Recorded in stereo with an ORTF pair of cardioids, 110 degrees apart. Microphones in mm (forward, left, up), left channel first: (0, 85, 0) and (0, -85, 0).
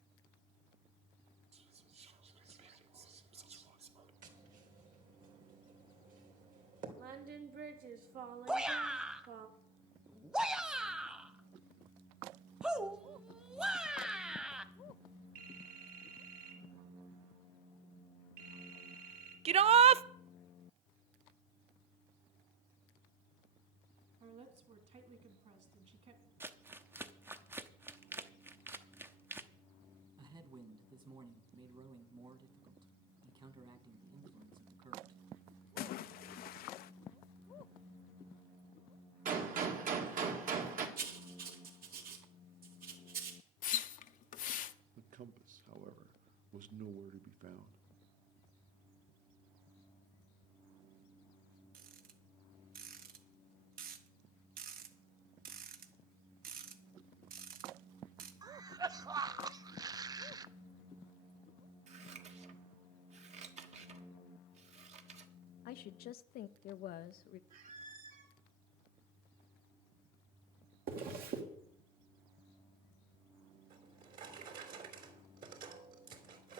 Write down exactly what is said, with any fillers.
London Bridge is falling down. Fall. Get off! Her lips were tightly compressed, and she kept... A headwind this morning made rowing more difficult and counteracting the influence of the current. The compass, however, was nowhere to be found. I should just think there was. Re-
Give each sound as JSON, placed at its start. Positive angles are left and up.
{"t": 1.5, "sound": "whispering", "azimuth_deg": -40, "distance_m": 1.5}
{"t": 4.2, "sound": "tapping", "azimuth_deg": -50, "distance_m": 3.0}
{"t": 7.0, "sound": "singing", "azimuth_deg": -65, "distance_m": 2.0}
{"t": 8.5, "sound": "a shout", "azimuth_deg": -5, "distance_m": 1.2}
{"t": 15.3, "sound": "a phone ringing", "azimuth_deg": -65, "distance_m": 3.5}
{"t": 19.4, "sound": "a shout", "azimuth_deg": -40, "distance_m": 0.5}
{"t": 24.2, "sound": "a woman speaking", "azimuth_deg": -45, "distance_m": 3.0}
{"t": 26.4, "sound": "crumpling", "azimuth_deg": -15, "distance_m": 0.8}
{"t": 30.2, "sound": "a man speaking", "azimuth_deg": -30, "distance_m": 1.9}
{"t": 35.8, "sound": "a splash", "azimuth_deg": 65, "distance_m": 0.6}
{"t": 39.2, "sound": "a gunshot", "azimuth_deg": -55, "distance_m": 2.5}
{"t": 41.0, "sound": "writing", "azimuth_deg": -60, "distance_m": 2.5}
{"t": 43.6, "sound": "a splash", "azimuth_deg": 55, "distance_m": 0.7}
{"t": 45.0, "sound": "a man speaking", "azimuth_deg": -55, "distance_m": 0.9}
{"t": 51.7, "sound": "a rattle", "azimuth_deg": -65, "distance_m": 1.3}
{"t": 58.4, "sound": "a cough", "azimuth_deg": -25, "distance_m": 0.7}
{"t": 61.9, "sound": "scissors", "azimuth_deg": -40, "distance_m": 1.4}
{"t": 65.7, "sound": "a woman speaking", "azimuth_deg": 65, "distance_m": 0.5}
{"t": 67.5, "sound": "a squeak", "azimuth_deg": -60, "distance_m": 2.5}
{"t": 70.9, "sound": "a zipper", "azimuth_deg": -65, "distance_m": 2.5}
{"t": 73.7, "sound": "a drawer", "azimuth_deg": -60, "distance_m": 3.5}